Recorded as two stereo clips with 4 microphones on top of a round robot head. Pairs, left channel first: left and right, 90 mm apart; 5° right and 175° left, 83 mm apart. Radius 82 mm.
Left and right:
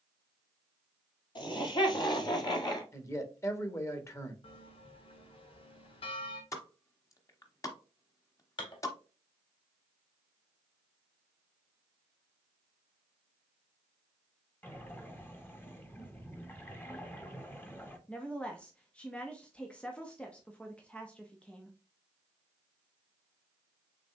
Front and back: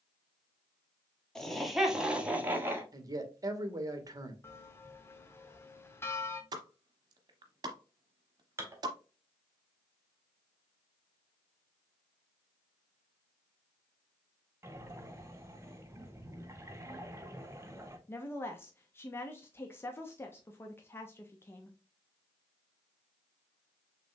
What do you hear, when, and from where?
1.4 s laughter: 75° left, 1.7 m; by 2.8 s 120° left, 1.8 m
2.9 s a man speaking: 140° left, 1.2 m
4.4 s a bell: 60° left, 0.9 m
6.5 s a pop: 140° left, 0.9 m
8.6 s dishes clattering: 120° left, 2.0 m
14.6 s breathing: 145° left, 1.1 m
18.1 s a woman speaking: 20° left, 0.8 m